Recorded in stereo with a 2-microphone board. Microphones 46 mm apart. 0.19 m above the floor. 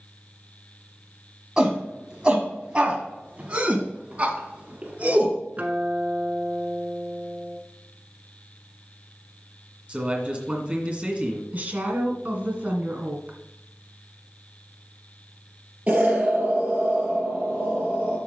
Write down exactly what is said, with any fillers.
So I've just one thing to say to you. The shadow of the Thunder Oak.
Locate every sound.
1.6 s a shout: 15° right (ahead or behind), 1.7 m; by 5.3 s 25° right (ahead or behind), 3 m
5.6 s a guitar: 35° right (ahead or behind), 1.2 m
9.9 s a man speaking: 25° right (ahead or behind), 2 m
11.5 s a woman speaking: 35° right (ahead or behind), 2.0 m
15.9 s an explosion: 30° right (ahead or behind), 4.5 m